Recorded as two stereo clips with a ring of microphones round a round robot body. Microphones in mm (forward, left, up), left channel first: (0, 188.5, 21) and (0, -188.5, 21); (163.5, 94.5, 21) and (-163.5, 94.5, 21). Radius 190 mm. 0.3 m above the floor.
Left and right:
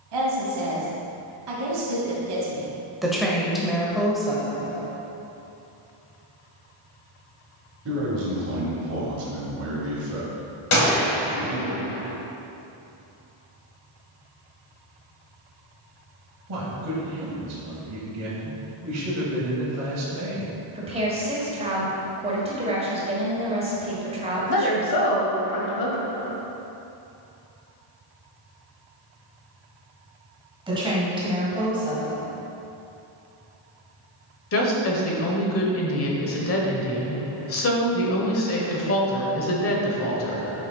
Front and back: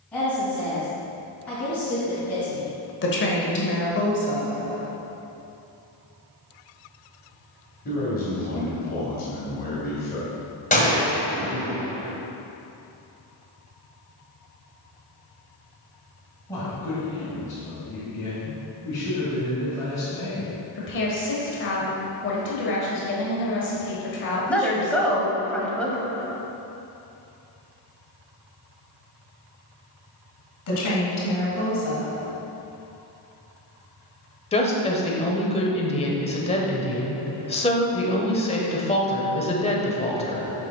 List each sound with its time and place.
0.1 s a woman speaking: 85° right, 1.8 m
3.0 s a woman speaking: straight ahead, 1.3 m
7.8 s a man speaking: 55° right, 1.9 m
10.7 s a gunshot: 60° left, 2.0 m
16.5 s a man speaking: 80° right, 1.7 m
20.7 s a woman speaking: 25° right, 1.6 m
24.5 s a woman speaking: 85° left, 1.6 m
30.7 s a woman speaking: 15° right, 1.9 m
34.5 s a woman speaking: 60° left, 1.1 m